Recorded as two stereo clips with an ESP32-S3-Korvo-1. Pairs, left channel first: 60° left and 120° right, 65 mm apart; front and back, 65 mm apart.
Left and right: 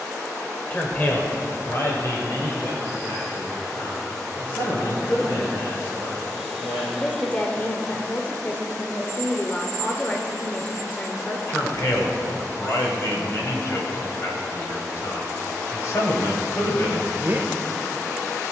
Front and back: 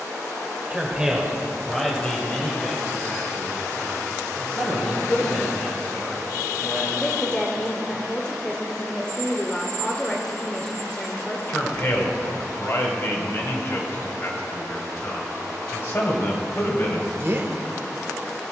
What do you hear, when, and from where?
0.7 s a man speaking: 120° left, 1.4 m; by 6.9 s 30° left, 5.5 m
7.0 s a woman speaking: 50° left, 0.9 m
11.5 s a man speaking: 35° left, 1.9 m
17.1 s a man speaking: 160° right, 1.0 m